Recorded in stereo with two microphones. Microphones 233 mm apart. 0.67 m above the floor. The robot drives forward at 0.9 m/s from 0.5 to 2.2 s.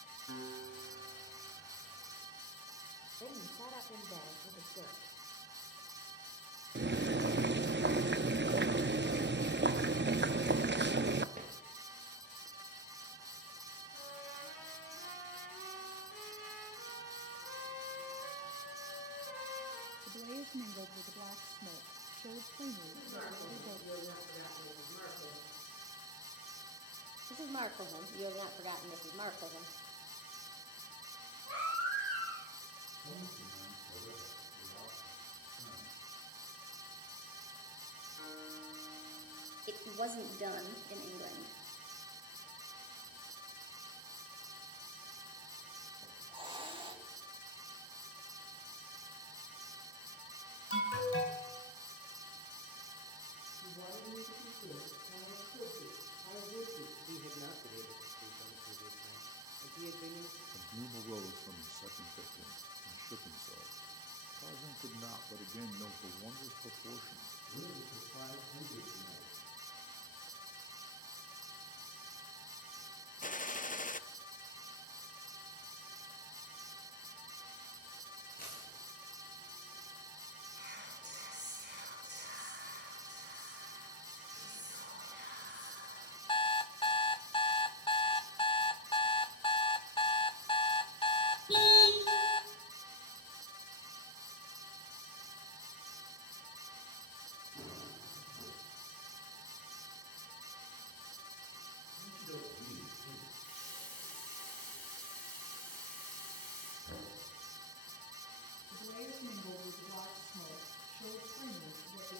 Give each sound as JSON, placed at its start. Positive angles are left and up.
{"t": 0.3, "sound": "a guitar", "side_deg": -70, "distance_m": 4.0}
{"t": 3.2, "sound": "a woman speaking", "side_deg": 15, "distance_m": 1.9}
{"t": 6.8, "sound": "boiling", "side_deg": -50, "distance_m": 0.5}
{"t": 11.3, "sound": "a drawer", "side_deg": -35, "distance_m": 1.7}
{"t": 13.9, "sound": "a trumpet", "side_deg": 60, "distance_m": 6.5}
{"t": 20.1, "sound": "a woman speaking", "side_deg": -35, "distance_m": 0.6}
{"t": 22.9, "sound": "a woman speaking", "side_deg": 70, "distance_m": 2.5}
{"t": 27.3, "sound": "a woman speaking", "side_deg": -25, "distance_m": 1.3}
{"t": 31.5, "sound": "a baby crying", "side_deg": 85, "distance_m": 7.5}
{"t": 33.0, "sound": "a man speaking", "side_deg": 60, "distance_m": 6.0}
{"t": 38.2, "sound": "a piano", "side_deg": -60, "distance_m": 5.5}
{"t": 39.7, "sound": "a woman speaking", "side_deg": -35, "distance_m": 1.5}
{"t": 46.0, "sound": "a hiss", "side_deg": -25, "distance_m": 1.7}
{"t": 50.7, "sound": "an alarm", "side_deg": 65, "distance_m": 4.0}
{"t": 53.6, "sound": "a woman speaking", "side_deg": 25, "distance_m": 9.5}
{"t": 57.1, "sound": "a man speaking", "side_deg": -35, "distance_m": 1.6}
{"t": 60.5, "sound": "a man speaking", "side_deg": -15, "distance_m": 0.9}
{"t": 67.5, "sound": "a man speaking", "side_deg": 50, "distance_m": 6.0}
{"t": 73.2, "sound": "a gunshot", "side_deg": 35, "distance_m": 0.6}
{"t": 78.4, "sound": "footsteps", "side_deg": 40, "distance_m": 7.0}
{"t": 80.6, "sound": "whispering", "side_deg": -50, "distance_m": 2.5}
{"t": 86.3, "sound": "an alarm clock", "side_deg": 20, "distance_m": 0.5}
{"t": 91.5, "sound": "a car horn", "side_deg": 20, "distance_m": 3.5}
{"t": 97.5, "sound": "running footsteps", "side_deg": 0, "distance_m": 8.5}
{"t": 102.0, "sound": "a man speaking", "side_deg": 75, "distance_m": 8.0}
{"t": 103.4, "sound": "a running tap", "side_deg": 5, "distance_m": 5.5}
{"t": 106.8, "sound": "knocking", "side_deg": 70, "distance_m": 4.0}
{"t": 108.7, "sound": "a woman speaking", "side_deg": 30, "distance_m": 5.0}